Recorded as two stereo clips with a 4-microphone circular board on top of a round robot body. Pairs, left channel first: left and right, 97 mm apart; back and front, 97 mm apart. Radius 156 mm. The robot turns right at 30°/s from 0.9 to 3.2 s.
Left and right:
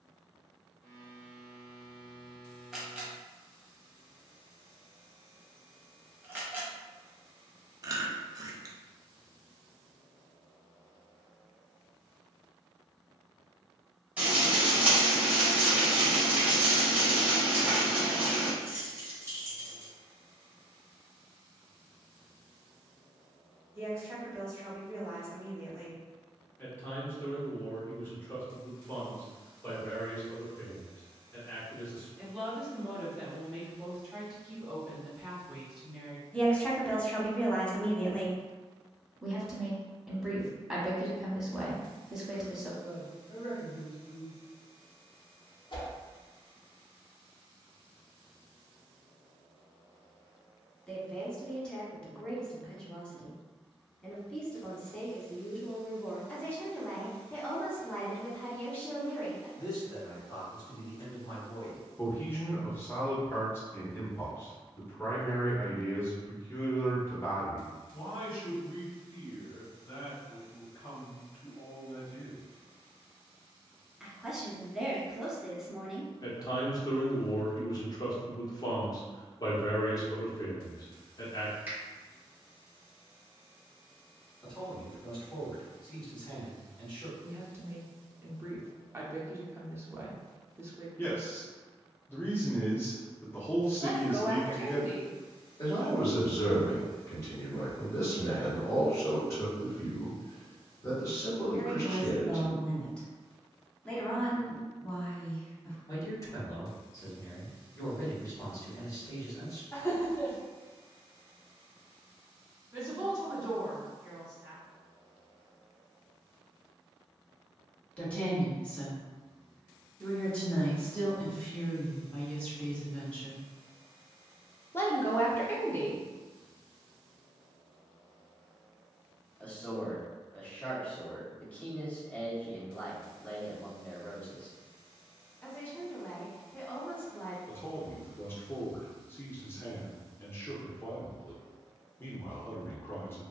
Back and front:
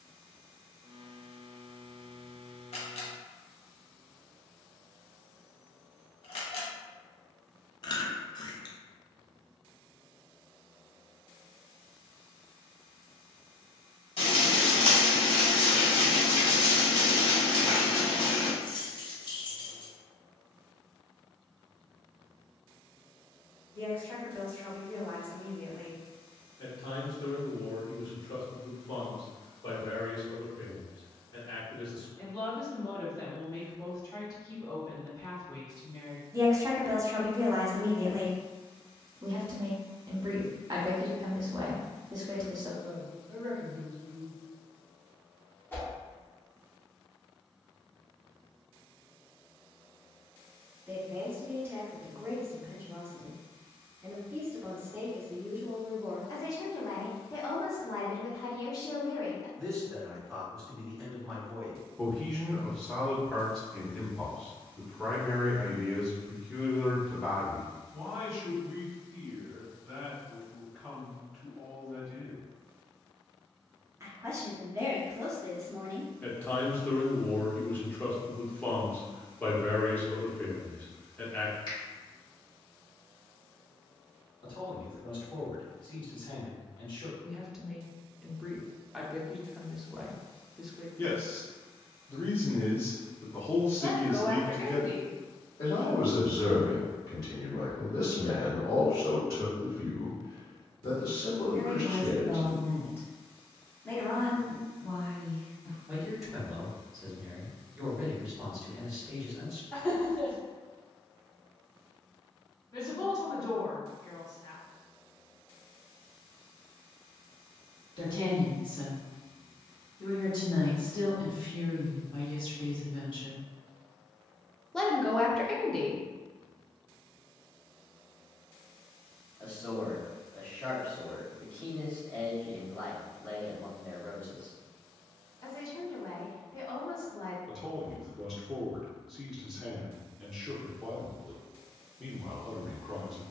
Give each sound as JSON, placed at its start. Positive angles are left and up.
{"t": 2.7, "sound": "a camera shutter", "azimuth_deg": -175, "distance_m": 0.8}
{"t": 7.8, "sound": "chewing", "azimuth_deg": -140, "distance_m": 0.5}
{"t": 14.2, "sound": "frying", "azimuth_deg": -165, "distance_m": 1.5}
{"t": 18.6, "sound": "keys jangling", "azimuth_deg": -145, "distance_m": 1.2}
{"t": 23.7, "sound": "a woman speaking", "azimuth_deg": -125, "distance_m": 1.5}
{"t": 26.6, "sound": "a man speaking", "azimuth_deg": 155, "distance_m": 1.7}
{"t": 32.2, "sound": "a woman speaking", "azimuth_deg": -170, "distance_m": 1.5}
{"t": 36.3, "sound": "a woman speaking", "azimuth_deg": 20, "distance_m": 0.9}
{"t": 39.2, "sound": "a woman speaking", "azimuth_deg": -15, "distance_m": 1.0}
{"t": 42.8, "sound": "a woman speaking", "azimuth_deg": 130, "distance_m": 1.9}
{"t": 45.7, "sound": "a whoosh", "azimuth_deg": 115, "distance_m": 1.0}
{"t": 50.9, "sound": "a woman speaking", "azimuth_deg": 20, "distance_m": 1.2}
{"t": 56.3, "sound": "a woman speaking", "azimuth_deg": 160, "distance_m": 1.0}
{"t": 59.6, "sound": "a man speaking", "azimuth_deg": 95, "distance_m": 1.8}
{"t": 62.0, "sound": "a man speaking", "azimuth_deg": 100, "distance_m": 1.1}
{"t": 67.9, "sound": "a man speaking", "azimuth_deg": 90, "distance_m": 1.8}
{"t": 74.0, "sound": "a woman speaking", "azimuth_deg": -10, "distance_m": 1.2}
{"t": 76.2, "sound": "a man speaking", "azimuth_deg": 115, "distance_m": 1.2}
{"t": 81.7, "sound": "a finger snap", "azimuth_deg": -160, "distance_m": 1.6}
{"t": 84.4, "sound": "a man speaking", "azimuth_deg": 170, "distance_m": 1.9}
{"t": 87.2, "sound": "a woman speaking", "azimuth_deg": -80, "distance_m": 0.9}
{"t": 91.0, "sound": "a man speaking", "azimuth_deg": 135, "distance_m": 0.9}
{"t": 93.8, "sound": "a woman speaking", "azimuth_deg": -140, "distance_m": 1.5}
{"t": 95.6, "sound": "a man speaking", "azimuth_deg": 145, "distance_m": 1.5}
{"t": 101.5, "sound": "a woman speaking", "azimuth_deg": 155, "distance_m": 1.2}
{"t": 105.9, "sound": "a man speaking", "azimuth_deg": 85, "distance_m": 1.7}
{"t": 109.7, "sound": "laughter", "azimuth_deg": 125, "distance_m": 1.0}
{"t": 112.7, "sound": "a woman speaking", "azimuth_deg": -145, "distance_m": 2.0}
{"t": 118.0, "sound": "a woman speaking", "azimuth_deg": 165, "distance_m": 1.4}
{"t": 124.7, "sound": "a woman speaking", "azimuth_deg": 110, "distance_m": 0.8}
{"t": 129.4, "sound": "a man speaking", "azimuth_deg": 145, "distance_m": 1.3}
{"t": 135.4, "sound": "a woman speaking", "azimuth_deg": 160, "distance_m": 1.1}
{"t": 137.5, "sound": "a man speaking", "azimuth_deg": 85, "distance_m": 0.9}